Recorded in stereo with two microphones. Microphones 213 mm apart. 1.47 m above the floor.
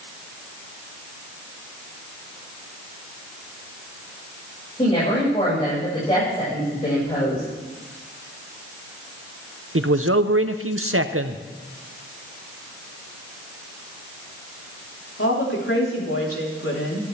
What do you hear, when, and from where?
4.8 s a woman speaking: 25° left (ahead or behind), 6 m
9.8 s a man speaking: 85° right, 0.8 m
15.2 s a woman speaking: 85° left, 3.5 m